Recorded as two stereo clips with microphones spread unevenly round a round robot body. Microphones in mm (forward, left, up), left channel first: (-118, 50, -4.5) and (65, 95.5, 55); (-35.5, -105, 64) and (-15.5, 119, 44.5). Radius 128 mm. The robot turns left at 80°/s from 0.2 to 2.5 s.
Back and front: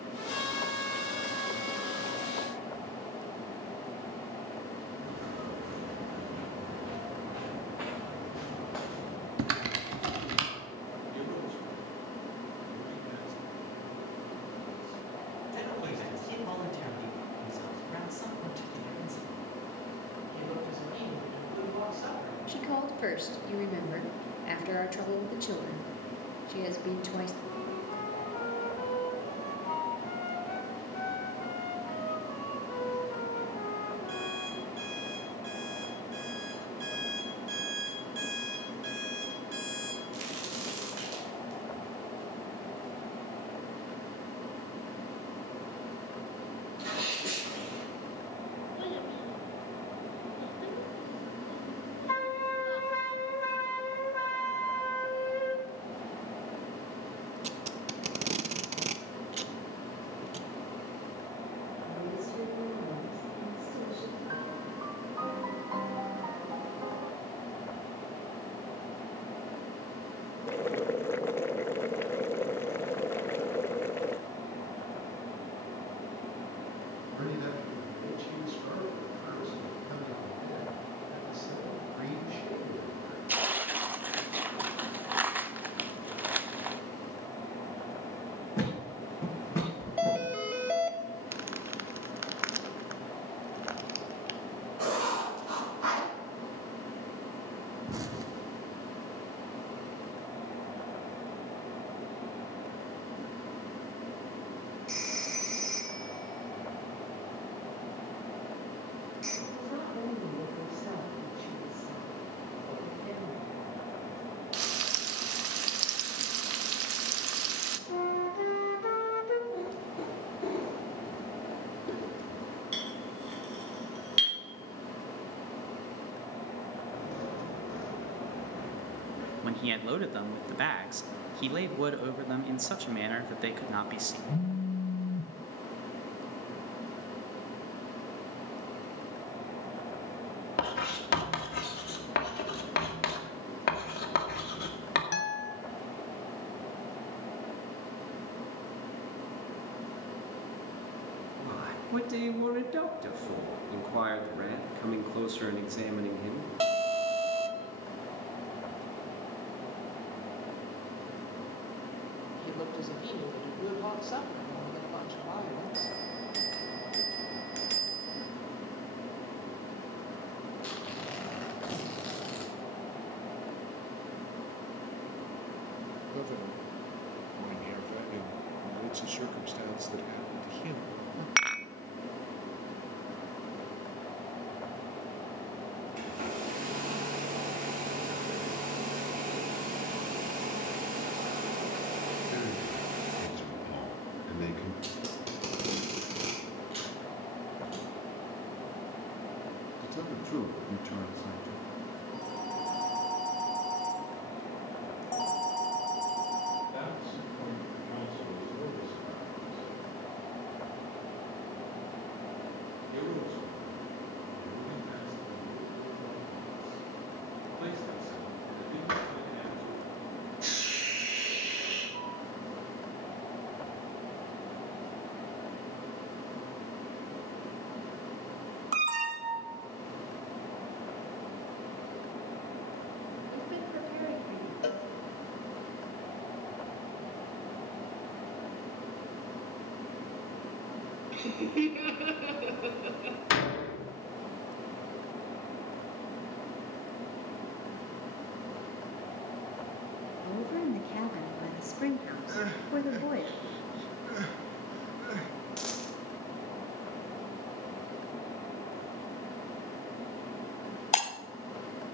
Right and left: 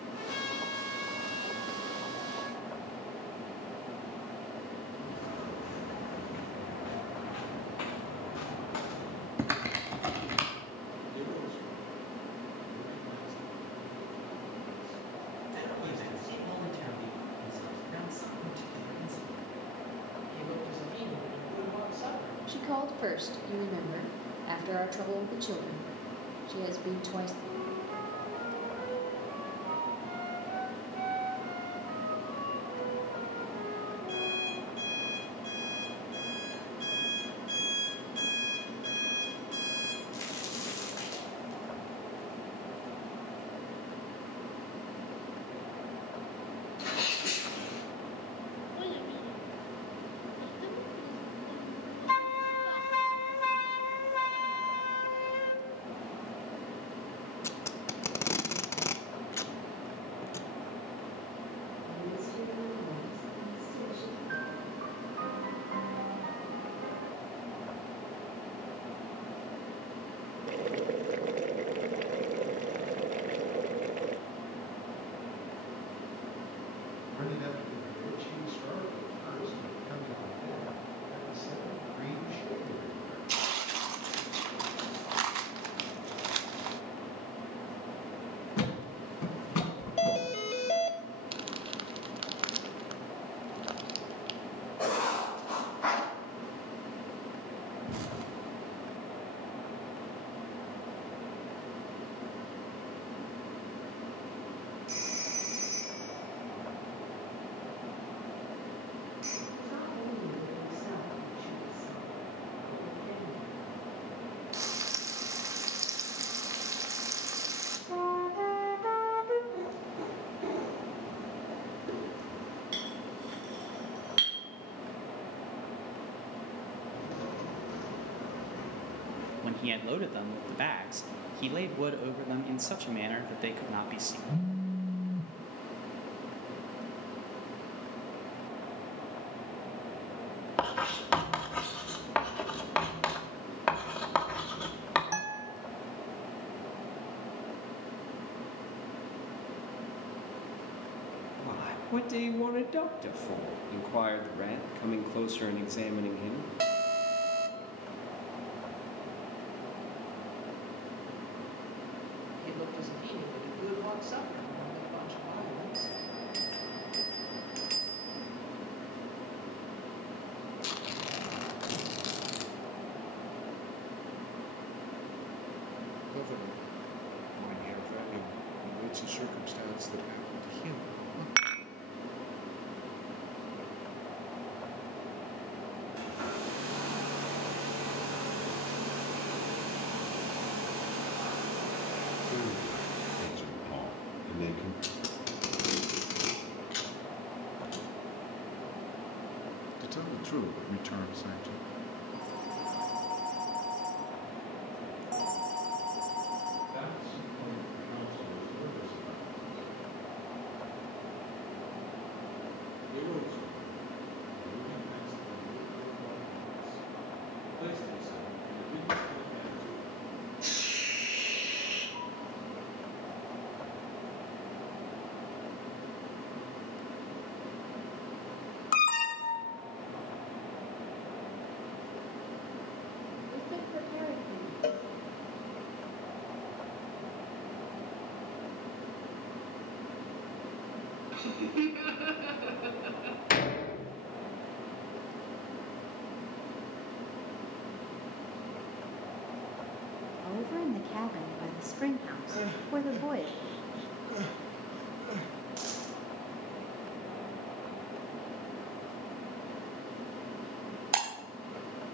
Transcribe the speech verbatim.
She called first, you remember, after our trouble with the children. She has been twice. When he had loaded them with the bags, he laid wood over them in such a manner that they could not be seen. Why, what did he want a doctor for? Inquired the rat, coming closer and examining him. He looked as if he needed a good hot supper more than a bunch of violets. Governor, Mynheer Vagin relates a circumstance that happened to him on a hunt. Answered Paul, and they com- To tell the truth, returned Sancho. That's a point the council is nervous about, he said. They rode slowly, moving past the innumerable rock groups, placed themselves in a dignified attitude. We've been preparing for you. Over in the cabin by the spring house, Porter boiled.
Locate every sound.
0.1 s a trumpet: 125° right, 5.5 m; by 2.6 s 55° left, 5.5 m
5.0 s footsteps: 25° right, 2.5 m; by 9.3 s 80° right, 3.5 m
9.4 s typing on a keyboard: 10° left, 1.7 m
11.1 s a man speaking: 15° left, 3 m
15.5 s a man speaking: 125° left, 6 m
20.3 s a woman speaking: 20° left, 5 m
22.5 s a woman speaking: 155° left, 1.9 m
27.4 s a flute: 140° left, 3.5 m
34.1 s an alarm clock: 25° left, 5.5 m
40.1 s a crack: 15° right, 2.5 m
46.8 s a sneeze: 45° right, 3 m
48.8 s a child speaking: 130° right, 1.3 m
52.1 s a flute: 80° right, 1.0 m
57.4 s tape being pulled: 25° right, 0.7 m
61.8 s a woman speaking: 50° left, 3 m
64.3 s a piano: 95° left, 1.3 m
70.5 s boiling: 130° left, 0.5 m
77.1 s a man speaking: straight ahead, 4.5 m
83.3 s tearing paper: 85° left, 0.6 m
88.6 s a thud: 85° right, 3.5 m
90.0 s a doorbell: 100° right, 1.1 m
91.3 s crumpling: 115° left, 0.6 m
94.8 s writing: 10° right, 5 m
97.9 s an explosion: 70° left, 0.7 m
104.9 s a phone ringing: 110° left, 3.5 m
109.5 s a woman speaking: 90° left, 5 m
114.5 s frying: 10° left, 0.7 m
117.9 s a flute: 165° left, 1.8 m
119.5 s a cat meowing: 130° left, 4.5 m
122.7 s a clink: 70° left, 4.5 m
126.9 s footsteps: 115° right, 1.6 m
129.4 s a man speaking: 40° left, 0.8 m
134.3 s a phone buzzing: 170° left, 0.6 m
140.6 s writing: straight behind, 2.0 m
145.1 s a guitar: 165° left, 1.4 m
151.4 s a man speaking: 35° right, 1.3 m
156.6 s an alarm: 80° left, 0.8 m
162.4 s a woman speaking: 135° left, 2.5 m
165.7 s a bell: 45° left, 1.8 m
170.6 s tearing paper: 75° right, 1.0 m
176.1 s a man speaking: 70° left, 1.1 m
181.4 s dishes clattering: 110° left, 0.5 m
186.0 s a hair dryer: 65° left, 3 m
192.3 s a man speaking: 160° right, 1.8 m
194.8 s tape being pulled: 55° right, 1.7 m
199.8 s a man speaking: 100° right, 1.4 m
202.1 s a phone ringing: 140° left, 4 m
206.7 s a man speaking: 135° left, 3 m
212.9 s a man speaking: 15° left, 2.5 m
218.9 s a door slam: 25° right, 5 m
220.4 s a hiss: 30° left, 4.5 m
221.9 s a piano: 20° left, 2.5 m
228.7 s an alarm: 50° right, 0.9 m
233.3 s a woman speaking: 15° left, 1.8 m
234.6 s a cowbell: 145° right, 0.8 m
241.1 s laughter: 70° left, 2 m
243.3 s a door slam: 150° right, 0.8 m
250.2 s a woman speaking: 170° left, 1.1 m
252.3 s crying: 35° left, 1.2 m
255.6 s a dropped coin: 105° left, 2 m
260.9 s breaking glass: 135° left, 1.4 m